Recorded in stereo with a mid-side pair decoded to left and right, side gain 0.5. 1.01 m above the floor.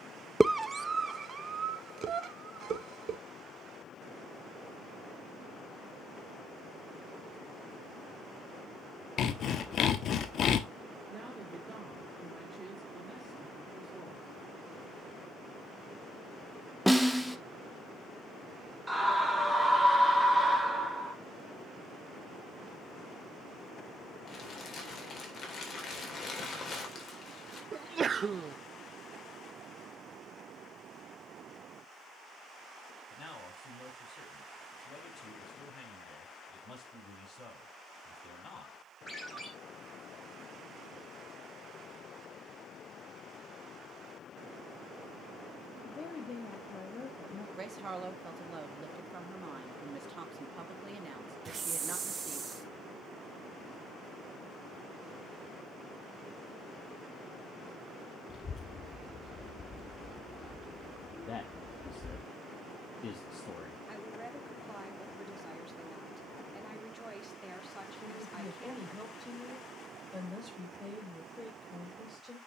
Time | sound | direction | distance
0.4 | a scream | 10° right | 0.7 m
9.2 | sawing | 55° left | 1.1 m
11.1 | a woman speaking | 25° right | 4 m
16.9 | a snare drum | straight ahead | 1.0 m
18.9 | a scream | 5° right | 3 m
24.3 | crumpling | 40° left | 4 m
27.7 | a sneeze | 40° right | 0.5 m
33.1 | a man speaking | 45° left | 5.5 m
39.1 | a ringtone | 5° left | 5 m
45.8 | a woman speaking | 40° left | 2 m
47.5 | a woman speaking | 35° right | 1.8 m
51.5 | a hiss | 40° right | 1.5 m
58.3 | a child speaking | 35° left | 1.0 m
61.2 | a man speaking | 45° left | 1.2 m
63.9 | a woman speaking | 5° right | 2.5 m
67.9 | a woman speaking | 15° left | 4 m